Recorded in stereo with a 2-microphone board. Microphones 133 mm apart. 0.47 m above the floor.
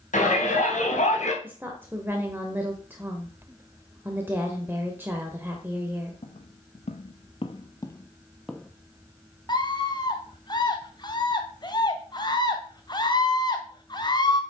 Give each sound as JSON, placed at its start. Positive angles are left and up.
{"t": 0.1, "sound": "a shout", "side_deg": 75, "distance_m": 3.5}
{"t": 1.4, "sound": "a woman speaking", "side_deg": -15, "distance_m": 1.4}
{"t": 6.2, "sound": "footsteps", "side_deg": 55, "distance_m": 1.0}
{"t": 9.5, "sound": "a scream", "side_deg": 35, "distance_m": 1.8}